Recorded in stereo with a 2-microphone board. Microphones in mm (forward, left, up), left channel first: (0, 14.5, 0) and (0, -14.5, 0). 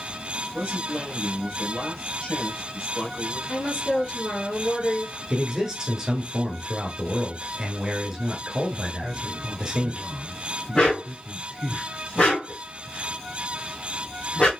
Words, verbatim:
Pleasant Landing was the last chance to strike a route. I must go tomorrow and order. It exists in some form throughout the world, and where it is not called by that, the same.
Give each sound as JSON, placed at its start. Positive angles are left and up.
{"t": 0.5, "sound": "a man speaking", "side_deg": 40, "distance_m": 1.9}
{"t": 3.5, "sound": "a woman speaking", "side_deg": 45, "distance_m": 2.5}
{"t": 5.3, "sound": "a man speaking", "side_deg": -20, "distance_m": 1.1}
{"t": 9.0, "sound": "a man speaking", "side_deg": -20, "distance_m": 1.6}
{"t": 10.8, "sound": "a dog barking", "side_deg": 45, "distance_m": 2.0}